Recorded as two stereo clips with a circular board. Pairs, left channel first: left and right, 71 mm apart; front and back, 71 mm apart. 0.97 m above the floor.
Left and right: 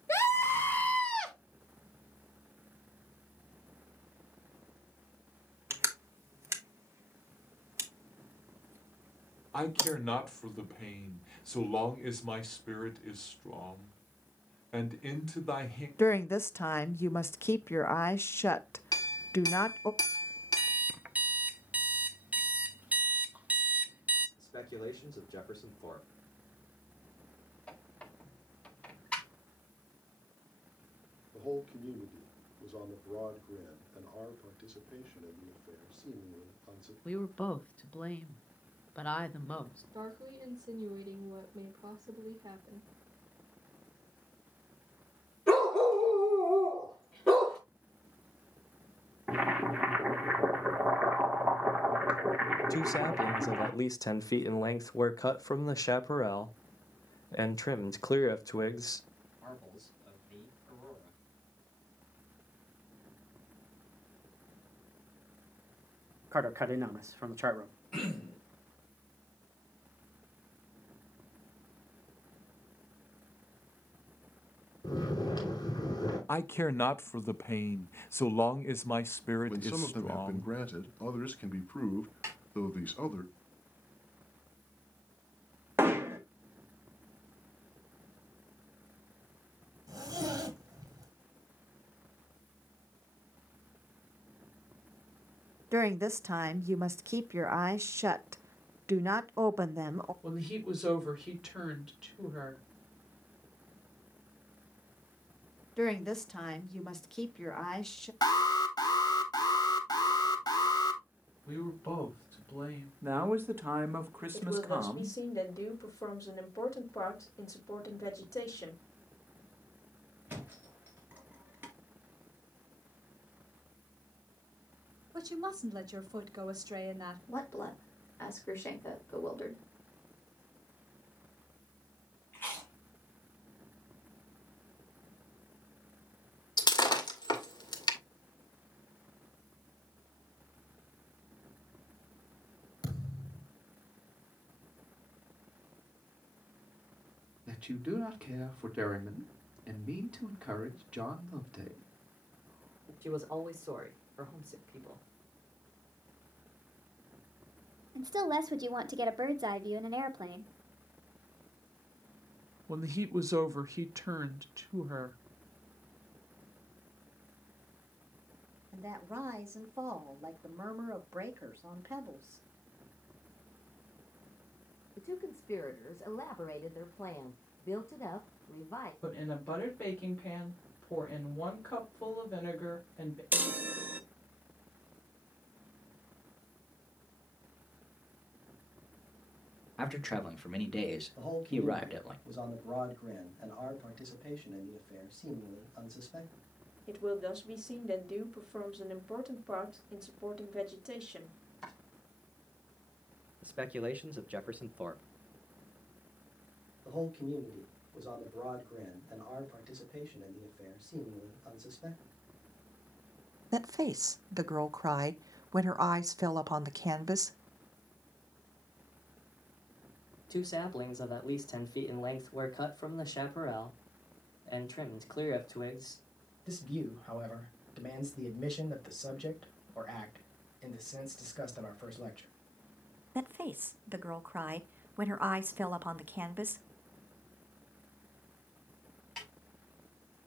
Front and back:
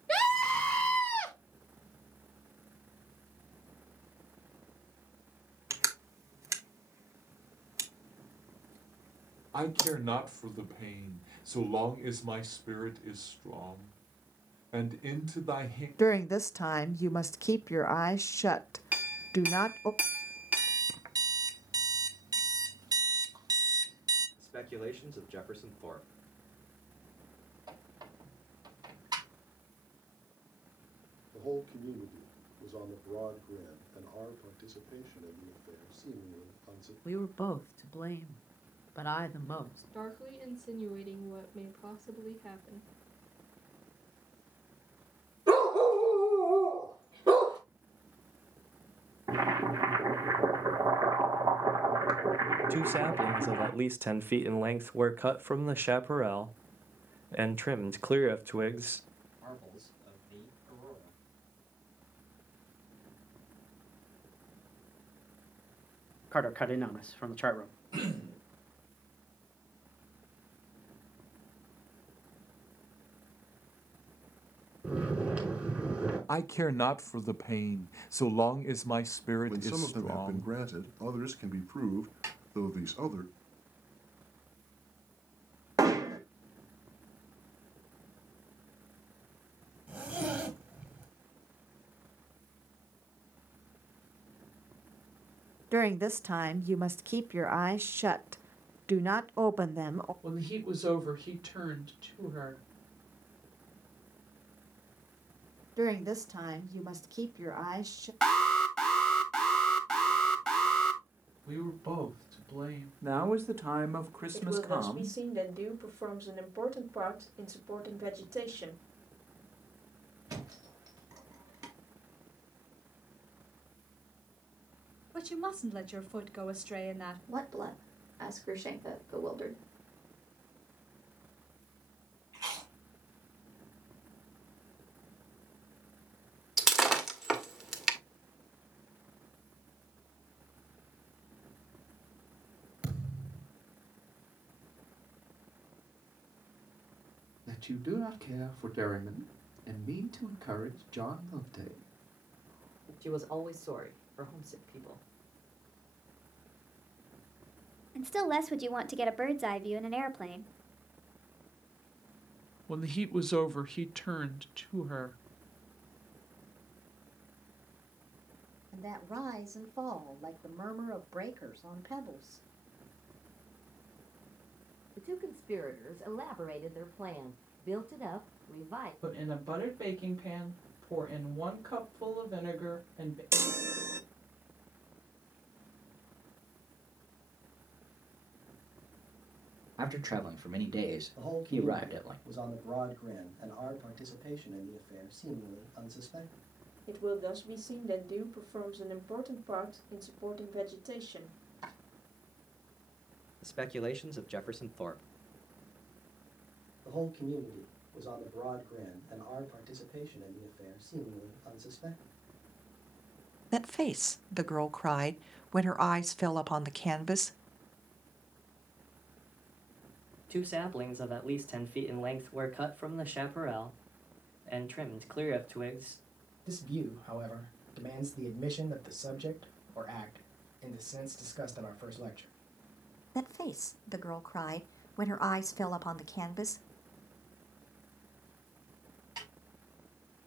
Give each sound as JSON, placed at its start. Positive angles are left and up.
{"t": 0.1, "sound": "a scream", "azimuth_deg": 75, "distance_m": 1.1}
{"t": 5.7, "sound": "crushing", "azimuth_deg": -140, "distance_m": 1.2}
{"t": 9.5, "sound": "a man speaking", "azimuth_deg": 175, "distance_m": 2.5}
{"t": 16.0, "sound": "a woman speaking", "azimuth_deg": 40, "distance_m": 0.6}
{"t": 18.9, "sound": "a clink", "azimuth_deg": 110, "distance_m": 1.5}
{"t": 20.6, "sound": "an alarm clock", "azimuth_deg": -160, "distance_m": 0.7}
{"t": 24.4, "sound": "a man speaking", "azimuth_deg": 115, "distance_m": 2.5}
{"t": 27.7, "sound": "a squeak", "azimuth_deg": 165, "distance_m": 1.5}
{"t": 31.3, "sound": "a man speaking", "azimuth_deg": -165, "distance_m": 2.5}
{"t": 37.0, "sound": "a woman speaking", "azimuth_deg": 30, "distance_m": 0.7}
{"t": 39.9, "sound": "a woman speaking", "azimuth_deg": -110, "distance_m": 1.5}
{"t": 45.5, "sound": "a dog barking", "azimuth_deg": 170, "distance_m": 7.0}
{"t": 49.3, "sound": "boiling", "azimuth_deg": -165, "distance_m": 1.9}
{"t": 52.7, "sound": "a man speaking", "azimuth_deg": 120, "distance_m": 0.7}
{"t": 59.4, "sound": "a man speaking", "azimuth_deg": 175, "distance_m": 7.0}
{"t": 66.3, "sound": "a man speaking", "azimuth_deg": -70, "distance_m": 0.9}
{"t": 67.9, "sound": "throat clearing", "azimuth_deg": 175, "distance_m": 5.5}
{"t": 74.8, "sound": "snoring", "azimuth_deg": 110, "distance_m": 4.5}
{"t": 76.3, "sound": "a man speaking", "azimuth_deg": 40, "distance_m": 0.6}
{"t": 79.5, "sound": "a man speaking", "azimuth_deg": 155, "distance_m": 1.1}
{"t": 82.2, "sound": "a snare drum", "azimuth_deg": -140, "distance_m": 4.0}
{"t": 85.8, "sound": "hammering", "azimuth_deg": -145, "distance_m": 1.2}
{"t": 89.9, "sound": "a zipper", "azimuth_deg": -115, "distance_m": 1.8}
{"t": 95.7, "sound": "a woman speaking", "azimuth_deg": -130, "distance_m": 0.6}
{"t": 100.2, "sound": "a woman speaking", "azimuth_deg": -170, "distance_m": 4.0}
{"t": 105.8, "sound": "a woman speaking", "azimuth_deg": 175, "distance_m": 1.4}
{"t": 108.2, "sound": "an alarm", "azimuth_deg": 80, "distance_m": 1.6}
{"t": 111.5, "sound": "a woman speaking", "azimuth_deg": 150, "distance_m": 5.0}
{"t": 113.0, "sound": "a man speaking", "azimuth_deg": -140, "distance_m": 1.2}
{"t": 114.3, "sound": "a woman speaking", "azimuth_deg": 135, "distance_m": 3.0}
{"t": 120.3, "sound": "a thud", "azimuth_deg": -150, "distance_m": 3.0}
{"t": 125.1, "sound": "a woman speaking", "azimuth_deg": -110, "distance_m": 1.6}
{"t": 127.3, "sound": "a woman speaking", "azimuth_deg": 145, "distance_m": 3.0}
{"t": 132.3, "sound": "chewing", "azimuth_deg": 150, "distance_m": 4.5}
{"t": 136.6, "sound": "breaking glass", "azimuth_deg": 95, "distance_m": 1.6}
{"t": 142.8, "sound": "a thud", "azimuth_deg": 105, "distance_m": 4.5}
{"t": 147.5, "sound": "a man speaking", "azimuth_deg": -160, "distance_m": 2.5}
{"t": 153.0, "sound": "a man speaking", "azimuth_deg": -145, "distance_m": 3.5}
{"t": 157.9, "sound": "a woman speaking", "azimuth_deg": -95, "distance_m": 1.0}
{"t": 162.7, "sound": "a woman speaking", "azimuth_deg": -80, "distance_m": 0.8}
{"t": 168.7, "sound": "a woman speaking", "azimuth_deg": -140, "distance_m": 1.6}
{"t": 175.0, "sound": "a woman speaking", "azimuth_deg": 125, "distance_m": 0.9}
{"t": 179.0, "sound": "a woman speaking", "azimuth_deg": 160, "distance_m": 4.0}
{"t": 183.3, "sound": "a chime", "azimuth_deg": -145, "distance_m": 0.6}
{"t": 189.8, "sound": "a man speaking", "azimuth_deg": 175, "distance_m": 1.6}
{"t": 191.2, "sound": "a man speaking", "azimuth_deg": 170, "distance_m": 6.5}
{"t": 196.9, "sound": "a woman speaking", "azimuth_deg": -170, "distance_m": 2.5}
{"t": 201.6, "sound": "chopping", "azimuth_deg": 175, "distance_m": 5.5}
{"t": 203.4, "sound": "a man speaking", "azimuth_deg": -70, "distance_m": 0.7}
{"t": 206.8, "sound": "a man speaking", "azimuth_deg": -170, "distance_m": 4.5}
{"t": 213.5, "sound": "a woman speaking", "azimuth_deg": -85, "distance_m": 0.5}
{"t": 220.3, "sound": "a man speaking", "azimuth_deg": 115, "distance_m": 2.0}
{"t": 226.5, "sound": "a man speaking", "azimuth_deg": 175, "distance_m": 5.5}
{"t": 233.2, "sound": "a woman speaking", "azimuth_deg": -30, "distance_m": 0.8}
{"t": 239.2, "sound": "a snare drum", "azimuth_deg": 175, "distance_m": 5.5}